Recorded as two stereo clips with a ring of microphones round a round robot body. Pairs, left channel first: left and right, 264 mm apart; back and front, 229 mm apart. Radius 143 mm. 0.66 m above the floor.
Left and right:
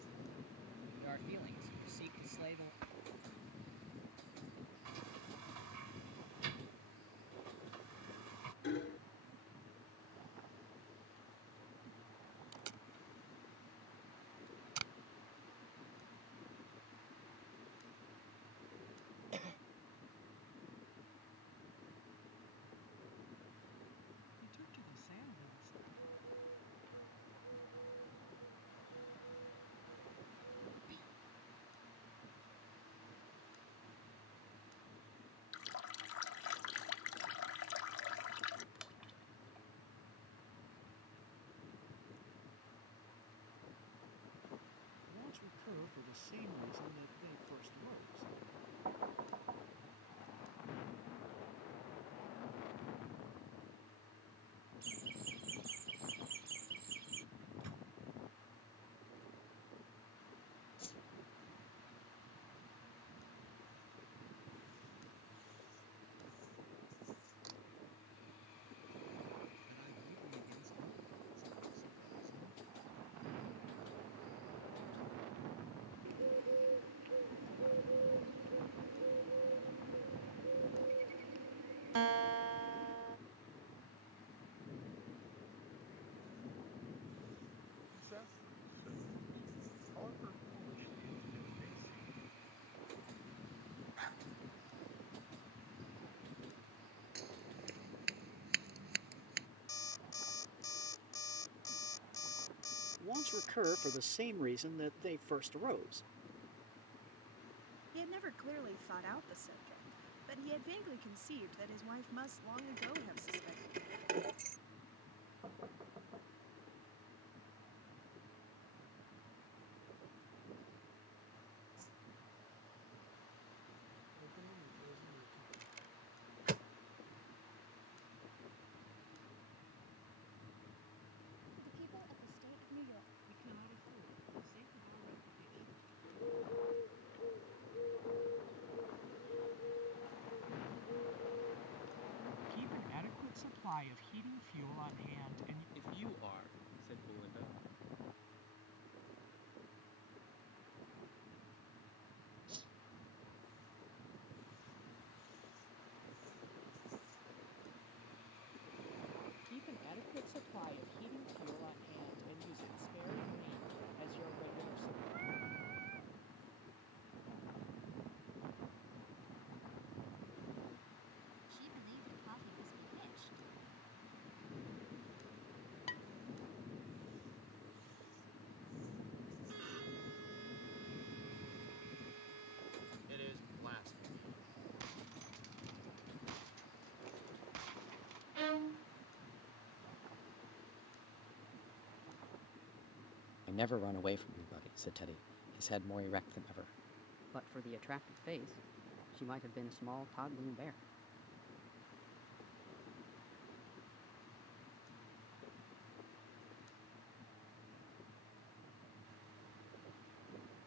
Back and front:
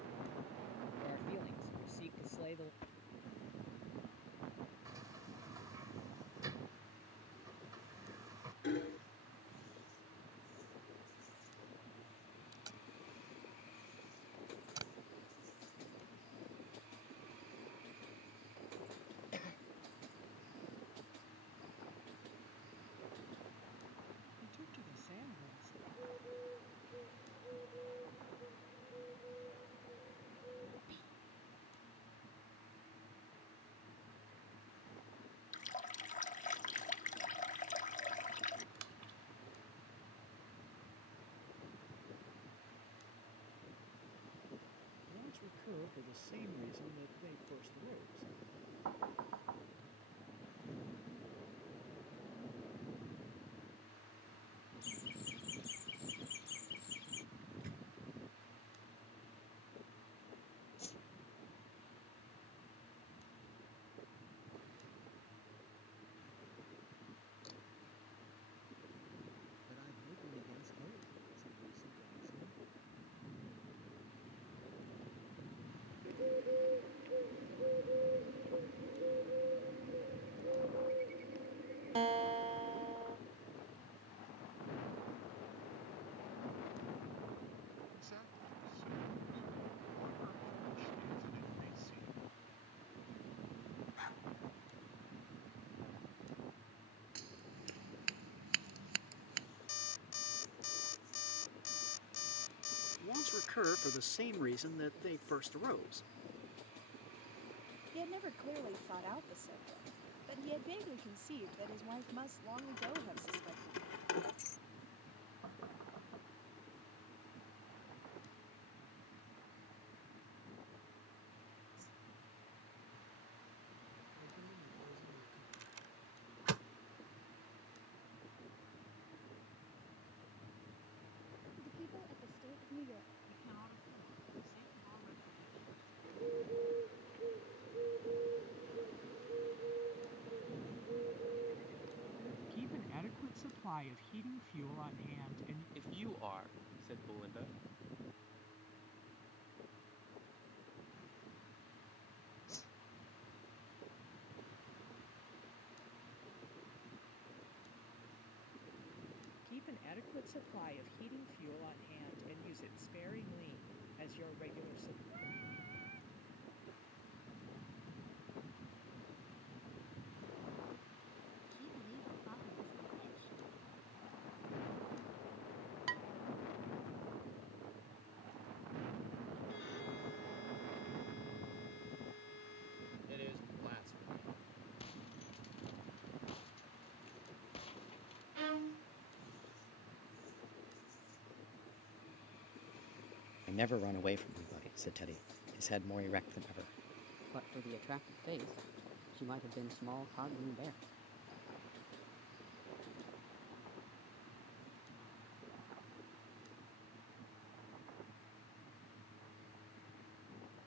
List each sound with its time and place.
1.0 s a man speaking: 110° right
2.8 s a drawer: 115° right
4.8 s a sliding door: 75° right
8.6 s hammering: 140° left
12.5 s tape being pulled: 75° right
19.3 s a cough: 145° right
24.4 s a woman speaking: 60° left
25.8 s a bird: 85° right
30.9 s whispering: 30° right
35.5 s a running tap: 125° left
38.8 s a splash: 5° right
45.1 s a man speaking: 60° right
48.9 s knocking: 30° right
54.8 s laughter: 140° right
57.4 s a microwave: 60° right
60.8 s a whoosh: 140° left
67.4 s a camera shutter: 110° right
69.7 s a man speaking: 75° right
76.0 s a bird: 55° right
82.0 s a guitar: 65° right
87.9 s a man speaking: 10° right
94.0 s a dog barking: 135° right
97.2 s scissors: 35° right
99.7 s an alarm clock: 170° left
103.0 s a man speaking: 150° right
107.9 s a woman speaking: 65° right
112.6 s keys jangling: 150° right
115.4 s knocking: 15° right
121.8 s a whoosh: 50° right
124.2 s keys jangling: 40° right
125.5 s a rattle: 30° right
131.6 s a woman speaking: 85° right
133.3 s a woman speaking: 150° right
136.0 s a bird: 45° left
142.5 s a woman speaking: 90° right
145.8 s a man speaking: 85° left
152.5 s a whoosh: 125° right
159.4 s a woman speaking: 150° left
165.1 s singing: 70° right
171.5 s a woman speaking: 95° right
175.9 s dishes clattering: 25° left
179.5 s a violin: 125° right
183.1 s a man speaking: 55° right
184.8 s breaking glass: 110° right
188.3 s a violin: 45° right
193.5 s a man speaking: 150° left
197.3 s a man speaking: 10° right